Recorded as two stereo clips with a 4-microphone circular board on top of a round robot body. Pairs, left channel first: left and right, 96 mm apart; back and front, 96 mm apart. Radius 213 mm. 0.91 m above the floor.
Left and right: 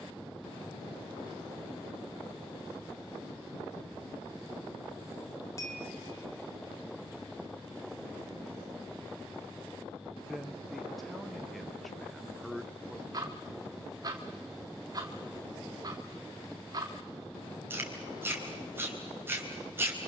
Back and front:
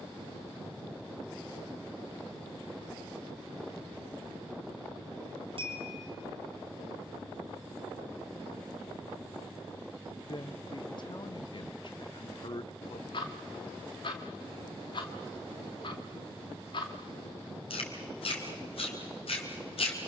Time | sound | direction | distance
5.6 | a bell | 35° left | 3 m
10.2 | a man speaking | straight behind | 1.0 m
13.1 | ticking | 140° right | 0.6 m
17.7 | chewing | 160° right | 3 m